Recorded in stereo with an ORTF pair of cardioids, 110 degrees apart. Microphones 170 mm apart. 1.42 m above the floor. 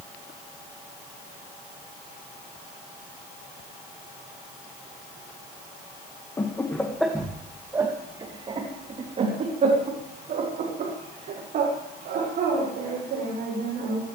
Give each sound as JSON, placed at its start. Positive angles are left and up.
{"t": 6.4, "sound": "laughter", "azimuth_deg": 20, "distance_m": 1.7}